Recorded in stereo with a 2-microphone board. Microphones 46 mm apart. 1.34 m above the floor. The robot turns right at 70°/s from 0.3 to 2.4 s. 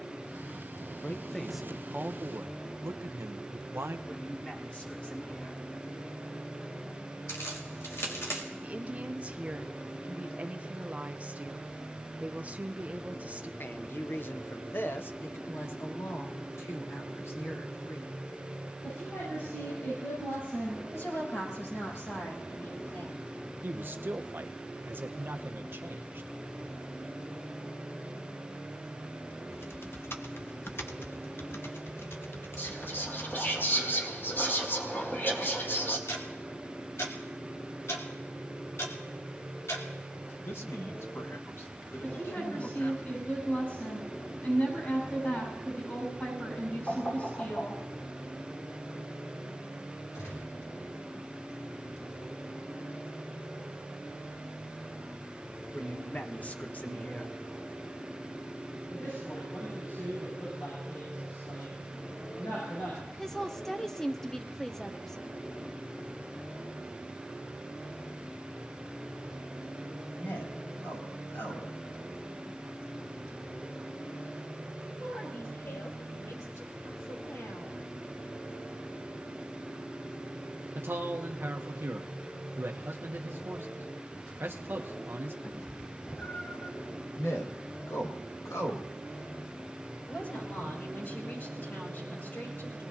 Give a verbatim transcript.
The bright face of the tall boy looked at him with wide-grinning eyes. The Indians here can beat anything alive still. They will soon be able to steal. And you reason from this, it was a long two hours nearer three. But you have received a good lesson. Mister Wilcox is not sorry for me to think. He was still fighting, as if nothing had changed. This means perhaps that but he had received a good lesson, and never after that could the old piper induce him to steal. Bringing manuscripts in here. His whole study seems to be to please others. A tall and powerful hero who had husbanded his horse, pressed close upon his pen. Ned, go, go. It was not long, and when she reached the town, she went straight to the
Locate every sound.
1.0 s a man speaking: 145° left, 0.9 m; by 4.0 s 115° right, 0.9 m
4.1 s a man speaking: 30° left (ahead or behind), 3 m
7.3 s a crack: 70° left (ahead or behind), 3 m
8.6 s a woman speaking: 30° right (ahead or behind), 0.7 m
13.6 s a man speaking: 50° left (ahead or behind), 0.7 m
15.2 s a woman speaking: 85° left, 3 m
18.8 s a woman speaking: 70° left (ahead or behind), 9 m
20.9 s a woman speaking: 65° left (ahead or behind), 7.5 m
23.6 s a man speaking: 45° right (ahead or behind), 0.7 m
29.5 s typing on a keyboard: 55° left (ahead or behind), 0.9 m
32.6 s whispering: 50° left (ahead or behind), 2 m
36.1 s ticking: 75° left (ahead or behind), 2 m
40.4 s a man speaking: 60° left (ahead or behind), 1.8 m
42.0 s a woman speaking: 40° left (ahead or behind), 5 m
46.9 s knocking: 60° left (ahead or behind), 8.5 m
50.1 s a gunshot: 90° left, 8 m
55.7 s a man speaking: 35° left (ahead or behind), 1.0 m
58.9 s a man speaking: 80° left, 9.5 m
63.2 s a woman speaking: 10° left (ahead or behind), 0.7 m
70.2 s a man speaking: 55° left (ahead or behind), 9 m
75.0 s a woman speaking: 85° left, 2.5 m
80.8 s a man speaking: 50° right (ahead or behind), 1.0 m
85.4 s a cat meowing: 55° left (ahead or behind), 2.5 m
87.2 s a man speaking: 85° left, 2 m
90.1 s a woman speaking: 50° left (ahead or behind), 6 m